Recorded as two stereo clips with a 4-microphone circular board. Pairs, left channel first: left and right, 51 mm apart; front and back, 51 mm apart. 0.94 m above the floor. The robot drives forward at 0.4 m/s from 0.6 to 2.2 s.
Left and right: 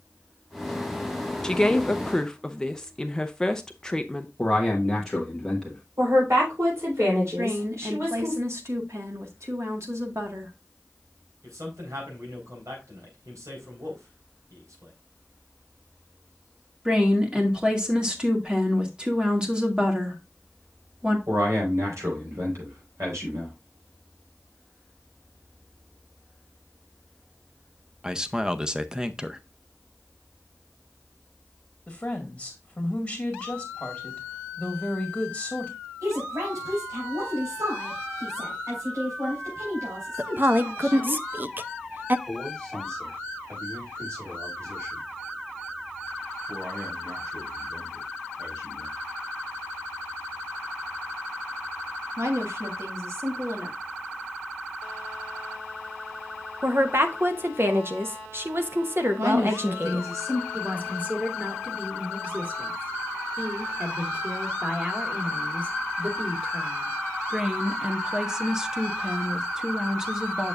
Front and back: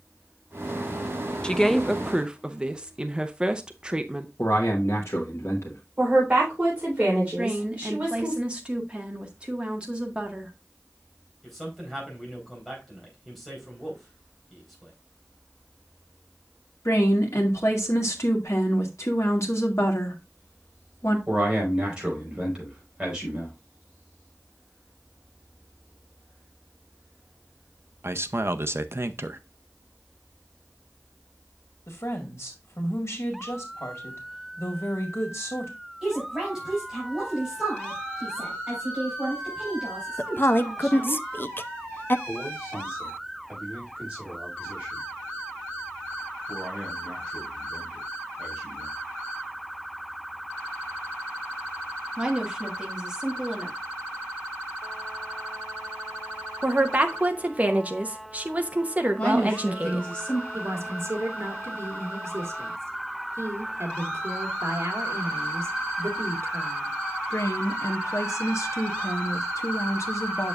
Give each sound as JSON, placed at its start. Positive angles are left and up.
{"t": 1.4, "sound": "a woman speaking", "azimuth_deg": 35, "distance_m": 0.5}
{"t": 4.4, "sound": "a man speaking", "azimuth_deg": 5, "distance_m": 1.2}
{"t": 6.0, "sound": "a woman speaking", "azimuth_deg": -115, "distance_m": 3.5}
{"t": 7.4, "sound": "a woman speaking", "azimuth_deg": -115, "distance_m": 1.6}
{"t": 11.4, "sound": "a man speaking", "azimuth_deg": -90, "distance_m": 4.5}
{"t": 16.9, "sound": "a woman speaking", "azimuth_deg": -20, "distance_m": 1.9}
{"t": 21.3, "sound": "a man speaking", "azimuth_deg": -110, "distance_m": 4.5}
{"t": 28.0, "sound": "a man speaking", "azimuth_deg": -165, "distance_m": 0.6}
{"t": 31.9, "sound": "a woman speaking", "azimuth_deg": 25, "distance_m": 1.7}
{"t": 36.0, "sound": "a woman speaking", "azimuth_deg": -100, "distance_m": 4.5}
{"t": 40.2, "sound": "a woman speaking", "azimuth_deg": -45, "distance_m": 0.5}
{"t": 42.3, "sound": "a man speaking", "azimuth_deg": -115, "distance_m": 5.0}
{"t": 46.5, "sound": "a man speaking", "azimuth_deg": -90, "distance_m": 4.5}
{"t": 52.2, "sound": "a woman speaking", "azimuth_deg": -105, "distance_m": 1.7}
{"t": 56.6, "sound": "a woman speaking", "azimuth_deg": -125, "distance_m": 0.9}
{"t": 59.2, "sound": "a woman speaking", "azimuth_deg": -70, "distance_m": 4.0}
{"t": 60.5, "sound": "a woman speaking", "azimuth_deg": -150, "distance_m": 2.0}
{"t": 67.3, "sound": "a woman speaking", "azimuth_deg": -10, "distance_m": 1.0}